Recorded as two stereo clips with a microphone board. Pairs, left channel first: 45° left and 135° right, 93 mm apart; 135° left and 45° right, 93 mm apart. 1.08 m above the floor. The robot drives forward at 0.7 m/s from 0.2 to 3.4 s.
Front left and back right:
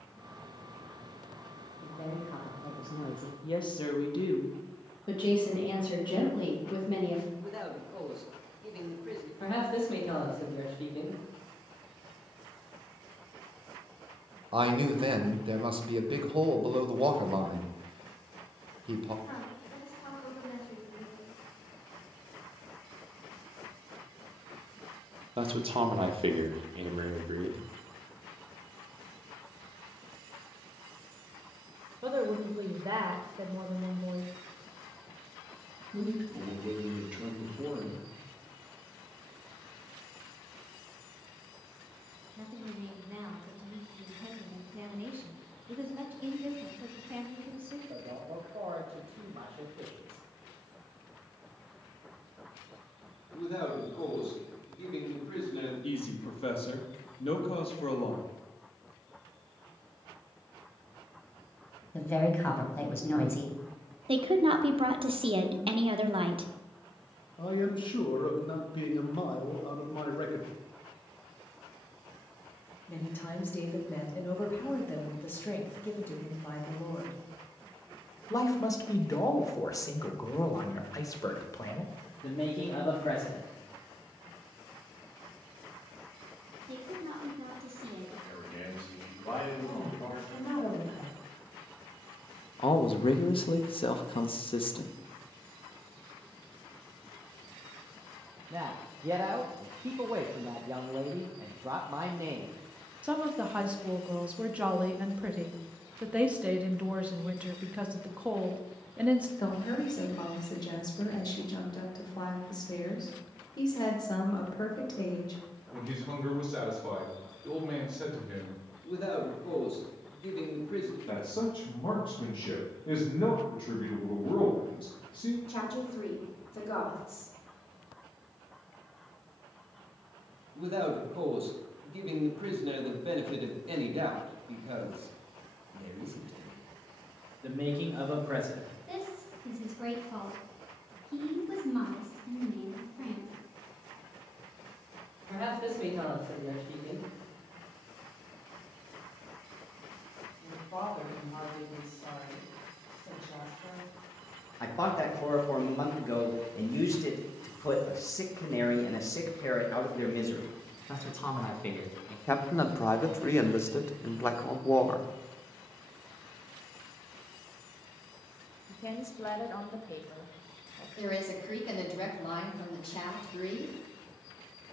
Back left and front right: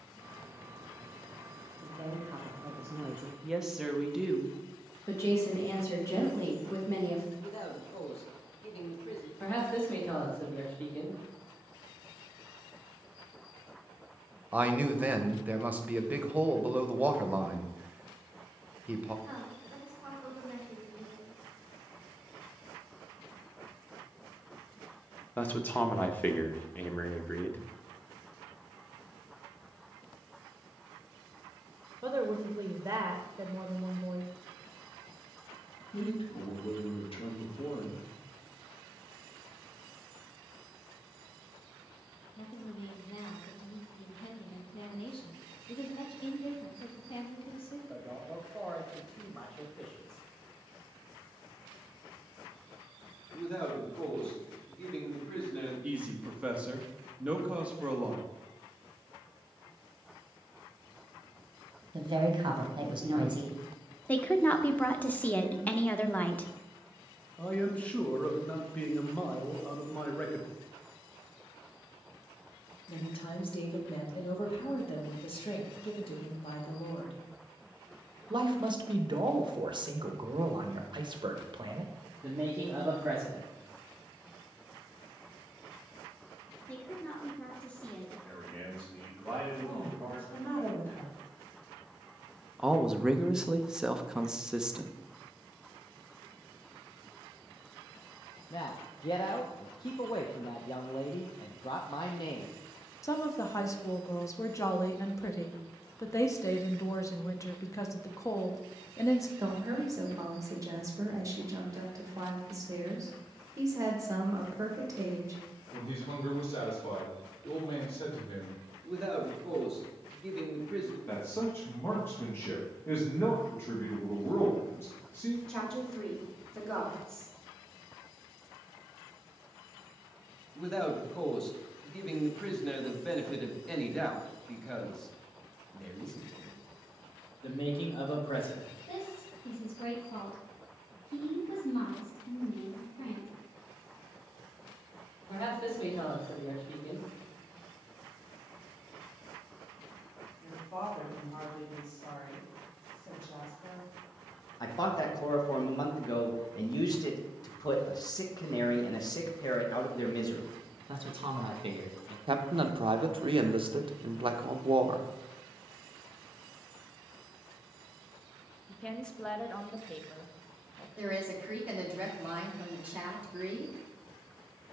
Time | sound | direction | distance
1.8 | a woman speaking | 10° left | 1.4 m
3.4 | a woman speaking | 40° left | 0.8 m
5.1 | a woman speaking | 75° left | 1.8 m
7.4 | a man speaking | 140° left | 1.5 m
9.4 | a man speaking | 65° left | 2 m
14.5 | a man speaking | 115° right | 0.7 m
19.2 | a woman speaking | 35° left | 3.5 m
25.4 | a man speaking | 155° right | 0.7 m
32.0 | a woman speaking | 105° right | 0.6 m
35.9 | a man speaking | 150° left | 1.6 m
42.4 | a woman speaking | 155° left | 1.4 m
47.9 | a man speaking | 140° right | 1.0 m
53.3 | a man speaking | 60° left | 2.5 m
55.8 | a man speaking | 30° left | 1.1 m
61.9 | a woman speaking | 20° right | 1.2 m
64.1 | a woman speaking | 150° right | 0.7 m
67.4 | a man speaking | 60° left | 1.1 m
72.9 | a woman speaking | 115° left | 1.6 m
78.3 | a man speaking | 10° right | 0.9 m
82.2 | a man speaking | 20° left | 1.2 m
86.7 | a woman speaking | 150° right | 2.5 m
88.2 | a man speaking | 50° left | 3 m
89.6 | a woman speaking | 65° left | 2 m
92.6 | a man speaking | 40° left | 0.6 m
98.5 | a man speaking | 165° left | 0.6 m
103.0 | a woman speaking | 160° left | 0.7 m
109.4 | a woman speaking | 5° left | 1.4 m
115.7 | a man speaking | 140° left | 2.5 m
118.8 | a man speaking | 40° left | 2.5 m
121.1 | a man speaking | 70° left | 1.4 m
125.5 | a woman speaking | 55° left | 2.5 m
130.6 | a man speaking | 140° right | 1.1 m
137.4 | a man speaking | 155° left | 1.4 m
138.9 | a woman speaking | 140° left | 1.9 m
145.3 | a man speaking | 155° left | 3 m
150.4 | a woman speaking | 65° left | 2.5 m
154.6 | a man speaking | 95° left | 1.1 m
160.9 | a man speaking | 20° right | 1.2 m
162.3 | a man speaking | 20° right | 0.6 m
168.7 | a woman speaking | 65° left | 0.7 m
171.0 | a woman speaking | 30° left | 1.9 m